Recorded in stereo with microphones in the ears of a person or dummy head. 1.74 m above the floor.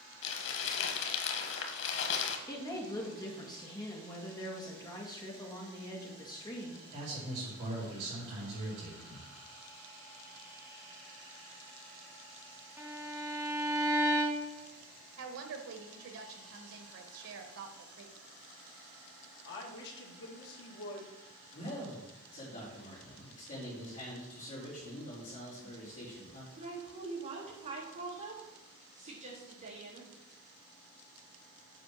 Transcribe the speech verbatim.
It made little difference to him whether there was a dry strip along the edge of the stream. Tacitus with Bartleby sometimes irritated me. How wonderfully the introduction comes in for its share of thoughtful treatment. I wish to goodness he would. Well, said Doctor Martin, extending his hand to Sir Richmond on the Salisbury station platform. May I pull you out, Five Cromwell? Suggested Diana.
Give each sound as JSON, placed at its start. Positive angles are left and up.
{"t": 0.2, "sound": "crumpling", "side_deg": 60, "distance_m": 1.4}
{"t": 2.5, "sound": "a woman speaking", "side_deg": 20, "distance_m": 2.0}
{"t": 6.9, "sound": "a man speaking", "side_deg": -30, "distance_m": 5.0}
{"t": 12.8, "sound": "a violin", "side_deg": -10, "distance_m": 1.5}
{"t": 15.2, "sound": "a woman speaking", "side_deg": -70, "distance_m": 1.6}
{"t": 19.4, "sound": "a woman speaking", "side_deg": 65, "distance_m": 2.0}
{"t": 21.5, "sound": "a man speaking", "side_deg": 40, "distance_m": 4.5}
{"t": 26.6, "sound": "a woman speaking", "side_deg": -35, "distance_m": 4.0}